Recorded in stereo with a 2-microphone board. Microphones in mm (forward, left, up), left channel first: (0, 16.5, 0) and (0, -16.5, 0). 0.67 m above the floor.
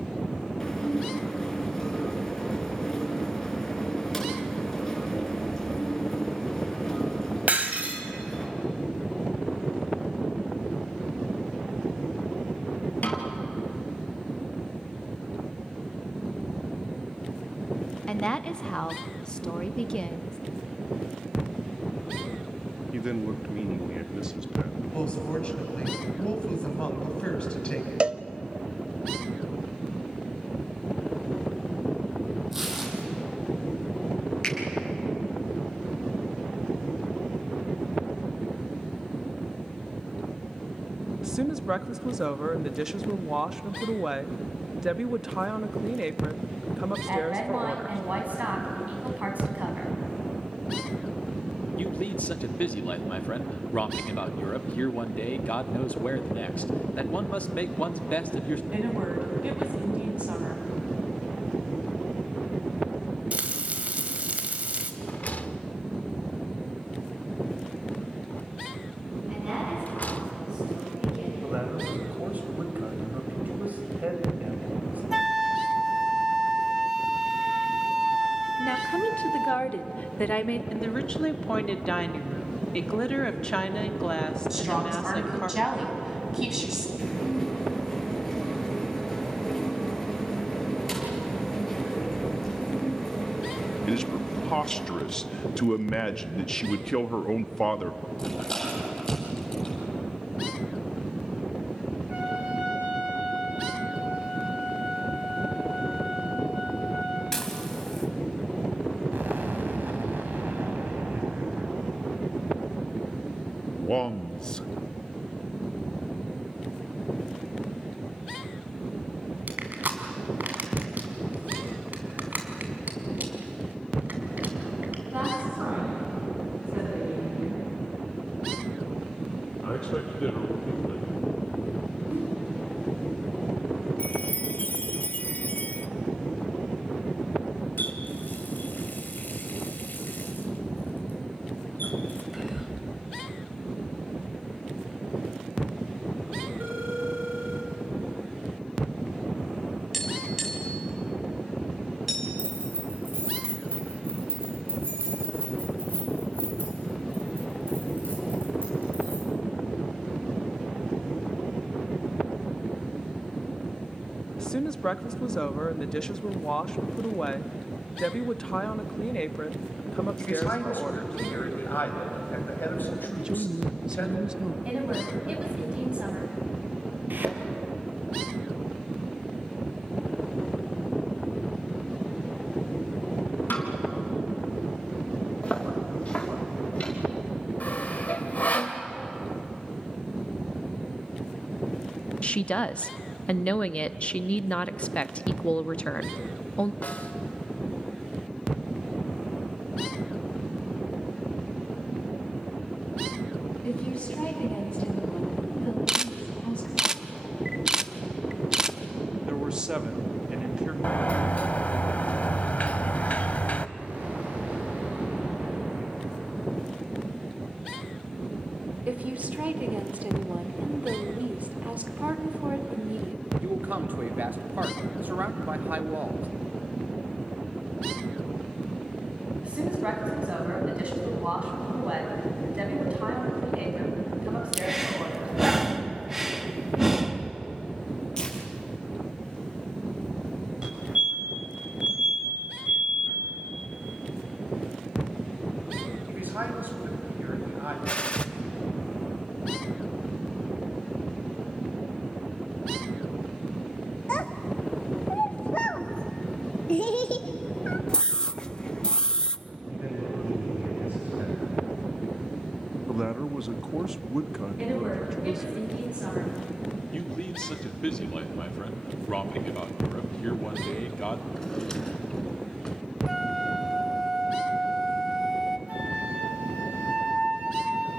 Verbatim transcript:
And that is how the story begins. He then looked meaningly at Missus Penn. Most fortunately, Wolf was among the first to take it. As soon as breakfast was over and the dishes were washed and put away, Debbie would tie on a clean apron and come upstairs for orders. Add red wine and white stock in equal parts to cover. You lead such a busy life, my friend, romping about Europe, here one day, God knows where the next, that one must make one's best of your... In a word, it was Indian summer. And that is how the story begins. The ladder was a coarse woodcut of a peerless head and horns. Now come into the garden that I made in the richly appointed dining room, a glitter of china and glass, strong and article jelly keeps you. It is preposterous to imagine that she would kill her own father. Wongs. That's fine, said the I expect dinner will be late. As soon as breakfast was over and the dishes were washed and put away, Debbie would tie on a clean apron and come upstairs for orders. Here in the island at the head of some troops. In a word, it was Indian summer. She does. And knowing it, she need not expect equal return. Only if you strike against anyone, there were seven, and in pure. If you strike against anyone in the least, ask pardon for it immediately. You will come to a vast park, surrounded by high walls. As soon as breakfast was over and the dishes were washed and put away, Debbie would tie on a clean apron and come upstairs for orders. If His Highness would appear in the island. The latter was a coarse woodcut. In a word, it was Indian summer. You lead such a busy life, my friend, romping about Europe, here one day, God...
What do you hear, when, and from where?
0.6 s dishes clattering: 10° left (ahead or behind), 6 m
7.5 s breaking glass: 60° right (ahead or behind), 1.8 m
13.0 s a snare drum: 50° left (ahead or behind), 3 m
18.1 s a woman speaking: 30° left (ahead or behind), 0.6 m
22.9 s a man speaking: 25° right (ahead or behind), 1.0 m
24.9 s a woman speaking: 35° left (ahead or behind), 4 m
28.0 s a cowbell: 35° right (ahead or behind), 0.8 m
32.5 s tearing paper: 10° right (ahead or behind), 4.5 m
34.4 s a finger snap: 25° left (ahead or behind), 8 m
41.2 s a woman speaking: 15° right (ahead or behind), 0.5 m
47.1 s a woman speaking: 60° right (ahead or behind), 4.5 m
51.8 s a man speaking: 45° left (ahead or behind), 1.0 m
58.7 s a woman speaking: 40° right (ahead or behind), 4.5 m
63.3 s frying: 45° right (ahead or behind), 1.5 m
65.0 s a rattle: 60° left (ahead or behind), 1.0 m
69.3 s a woman speaking: 50° right (ahead or behind), 8.5 m
71.4 s a man speaking: 60° right (ahead or behind), 3 m
75.1 s a flute: 15° right (ahead or behind), 0.5 m
78.6 s a woman speaking: 45° left (ahead or behind), 1.3 m
80.7 s a woman speaking: 25° left (ahead or behind), 1.3 m
84.5 s a woman speaking: 15° right (ahead or behind), 4.5 m
87.0 s dishes clattering: 5° right (ahead or behind), 9 m
93.9 s a man speaking: 15° left (ahead or behind), 0.7 m
98.2 s a rattle: 15° left (ahead or behind), 9 m
102.1 s a trumpet: 40° right (ahead or behind), 6.5 m
107.3 s dishes clattering: 15° left (ahead or behind), 2.5 m
109.1 s an explosion: 80° right, 3 m
113.8 s a man speaking: 25° left (ahead or behind), 0.5 m
119.5 s crushing: 65° right (ahead or behind), 2.5 m
125.1 s a woman speaking: 65° right (ahead or behind), 6.5 m
129.6 s a man speaking: 20° left (ahead or behind), 2.5 m
132.1 s a whoosh: 75° right (ahead or behind), 7 m
134.0 s a chime: 60° left (ahead or behind), 0.7 m
137.8 s a running tap: 80° left, 2.5 m
142.3 s whispering: 15° right (ahead or behind), 3 m
146.6 s a phone ringing: 80° right, 5 m
149.9 s tapping: 5° right (ahead or behind), 5.5 m
152.4 s keys jangling: 75° right (ahead or behind), 6.5 m
164.4 s a woman speaking: 20° left (ahead or behind), 0.6 m
170.2 s a man speaking: 75° left (ahead or behind), 4 m
173.2 s a woman speaking: 25° right (ahead or behind), 0.6 m
174.7 s a woman speaking: 35° right (ahead or behind), 5 m
177.1 s a thud: 80° right, 2.5 m
183.5 s a snare drum: 75° left (ahead or behind), 4 m
185.4 s footsteps: 30° left (ahead or behind), 5.5 m; by 186.9 s 35° left (ahead or behind), 6 m
187.6 s sawing: 55° left (ahead or behind), 2 m
192.2 s a woman speaking: 40° left (ahead or behind), 0.6 m
196.8 s a snare drum: 55° left (ahead or behind), 2.0 m
203.6 s a woman speaking: 35° left (ahead or behind), 6 m
205.9 s a camera shutter: 25° right (ahead or behind), 0.7 m
209.3 s a man speaking: 30° right (ahead or behind), 1.0 m
210.8 s a sliding door: 50° left (ahead or behind), 0.8 m
213.8 s an explosion: 65° right (ahead or behind), 8.5 m
218.9 s a woman speaking: 50° right (ahead or behind), 1.5 m
223.4 s a man speaking: 65° right (ahead or behind), 1.2 m
229.4 s a woman speaking: 45° right (ahead or behind), 4.5 m
234.5 s breathing: 10° right (ahead or behind), 1.1 m
238.2 s tearing paper: 25° left (ahead or behind), 4 m
240.6 s a fire alarm: 25° right (ahead or behind), 6 m
246.1 s a man speaking: 75° right (ahead or behind), 4 m
247.8 s a gunshot: 40° left (ahead or behind), 1.0 m
254.1 s a child speaking: 40° left (ahead or behind), 0.5 m
257.9 s a scream: 30° left (ahead or behind), 0.7 m
259.7 s a man speaking: 75° right (ahead or behind), 4 m
262.9 s a man speaking: 15° right (ahead or behind), 0.6 m
264.6 s a woman speaking: 40° right (ahead or behind), 9.5 m
266.9 s a man speaking: 30° left (ahead or behind), 1.7 m
271.3 s a drawer: 20° left (ahead or behind), 2.0 m
273.1 s a flute: centre (ahead or behind), 1.0 m
275.7 s a flute: 55° right (ahead or behind), 5 m